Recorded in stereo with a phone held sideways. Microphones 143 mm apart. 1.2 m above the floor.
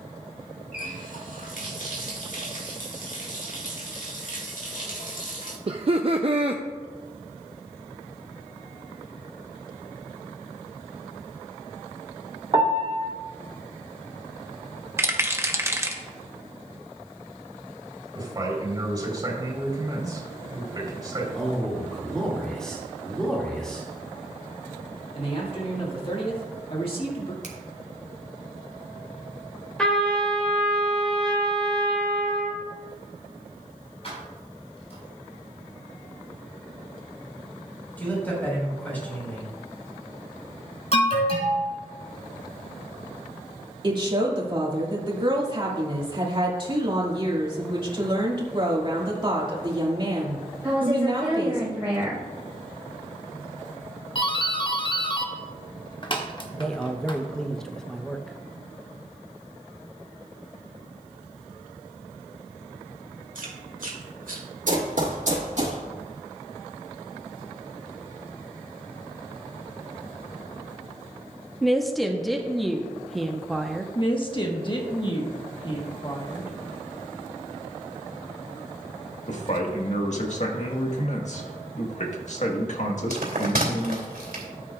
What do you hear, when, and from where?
0.7 s a running tap: 65° left (ahead or behind), 1.9 m
5.7 s laughter: 45° right (ahead or behind), 0.6 m
12.5 s a piano: 30° right (ahead or behind), 1.5 m
15.0 s a rattle: 20° right (ahead or behind), 1.0 m
18.1 s a man speaking: 25° right (ahead or behind), 4 m
21.3 s a man speaking: 5° left (ahead or behind), 2.5 m
25.1 s a man speaking: 40° left (ahead or behind), 2 m
27.4 s a finger snap: 55° right (ahead or behind), 2 m
29.8 s a trumpet: 5° left (ahead or behind), 4 m
34.0 s keys jangling: 45° left (ahead or behind), 5 m
38.0 s a man speaking: 10° left (ahead or behind), 5 m
40.9 s an alarm: 45° left (ahead or behind), 3.5 m
43.8 s a woman speaking: 35° right (ahead or behind), 2.5 m
50.6 s a woman speaking: 15° right (ahead or behind), 4 m
54.1 s a doorbell: 35° left (ahead or behind), 1.0 m
56.5 s a man speaking: 5° left (ahead or behind), 0.9 m
63.4 s chewing: 75° right (ahead or behind), 2 m
64.7 s running footsteps: 65° right (ahead or behind), 3.5 m; by 65.8 s 55° right (ahead or behind), 3 m
71.6 s a woman speaking: centre (ahead or behind), 0.9 m
74.0 s a woman speaking: 35° left (ahead or behind), 1.4 m
79.3 s a man speaking: 55° left (ahead or behind), 1.6 m
83.1 s a bell: 75° right (ahead or behind), 3 m